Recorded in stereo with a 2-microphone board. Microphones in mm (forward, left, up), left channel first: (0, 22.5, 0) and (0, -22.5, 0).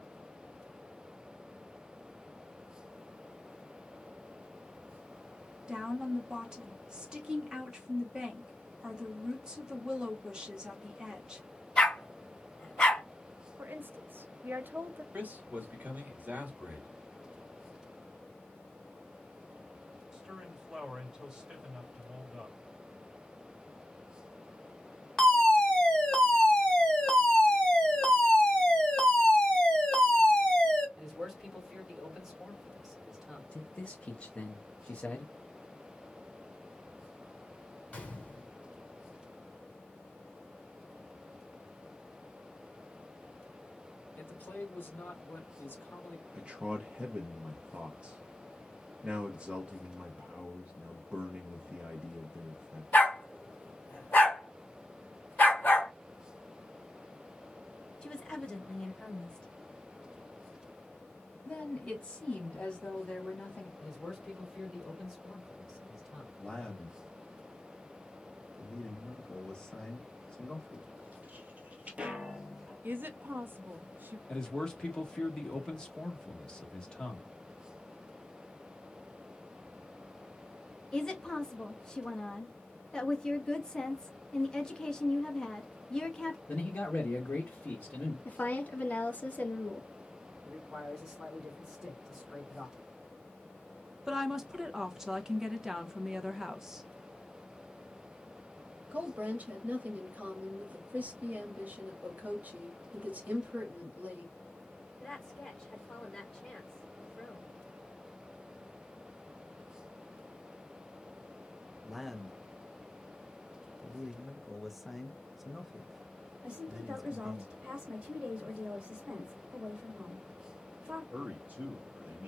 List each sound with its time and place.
5.7 s a woman speaking: 20° right (ahead or behind), 1.3 m
11.8 s a dog barking: 20° left (ahead or behind), 1.0 m
13.6 s a woman speaking: 50° right (ahead or behind), 0.5 m
15.1 s a man speaking: 40° right (ahead or behind), 1.3 m
20.1 s a man speaking: 15° right (ahead or behind), 1.8 m
25.2 s a fire alarm: 20° left (ahead or behind), 1.3 m
31.0 s a man speaking: 5° right (ahead or behind), 2.5 m
33.5 s a man speaking: 30° left (ahead or behind), 0.6 m
37.9 s a gunshot: 35° left (ahead or behind), 1.7 m
44.2 s a man speaking: 55° left (ahead or behind), 1.3 m
46.3 s a man speaking: 30° right (ahead or behind), 0.7 m
52.9 s a dog barking: 45° left (ahead or behind), 1.3 m
58.0 s a woman speaking: 20° left (ahead or behind), 1.4 m
61.5 s a woman speaking: 25° left (ahead or behind), 1.4 m
63.8 s a man speaking: 5° left (ahead or behind), 2.5 m
66.4 s a man speaking: 25° left (ahead or behind), 1.2 m
71.0 s footsteps: 45° right (ahead or behind), 1.4 m; by 72.8 s 5° right (ahead or behind), 0.7 m
72.8 s a woman speaking: 50° right (ahead or behind), 0.6 m
74.3 s a man speaking: 20° left (ahead or behind), 1.4 m
80.9 s a woman speaking: 20° left (ahead or behind), 1.0 m
86.5 s a man speaking: 35° left (ahead or behind), 0.9 m
88.2 s a woman speaking: 40° left (ahead or behind), 0.9 m
90.5 s a man speaking: 5° left (ahead or behind), 2 m
94.1 s a woman speaking: 10° right (ahead or behind), 0.6 m
98.9 s a woman speaking: 35° right (ahead or behind), 1.3 m
105.0 s a woman speaking: 15° left (ahead or behind), 2.5 m
111.8 s a man speaking: centre (ahead or behind), 0.7 m
116.4 s a woman speaking: 20° right (ahead or behind), 1.3 m
121.1 s a man speaking: 35° right (ahead or behind), 0.8 m